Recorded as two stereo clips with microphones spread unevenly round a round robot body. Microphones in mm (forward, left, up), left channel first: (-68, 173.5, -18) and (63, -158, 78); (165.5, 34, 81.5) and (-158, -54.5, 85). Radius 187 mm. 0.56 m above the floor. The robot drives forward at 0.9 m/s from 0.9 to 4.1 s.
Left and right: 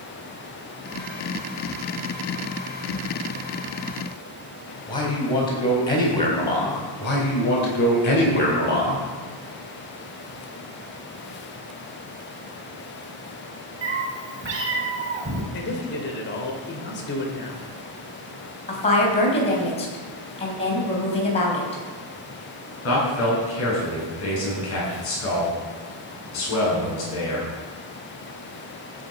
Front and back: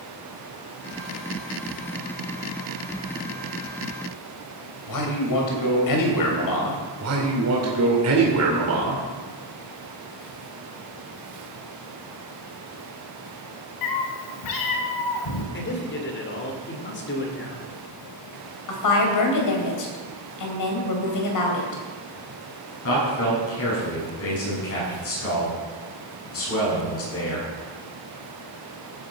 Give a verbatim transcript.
Why do you want to go anywhere, Mama? Why do you want to go anywhere, Mama? I didn't think you did it all. You must do it now. A fire burned in their midst, and men were moving about it. Doc felt carefully at the base of the captain's skull. The swelling was there.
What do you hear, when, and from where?
4.9 s a man speaking: 40° left, 3.5 m
7.0 s a man speaking: 160° left, 2.5 m
13.8 s a cat meowing: 10° right, 1.9 m
15.5 s a man speaking: 65° left, 2.5 m
18.7 s a woman speaking: 45° left, 3 m
22.8 s a man speaking: 65° left, 6.5 m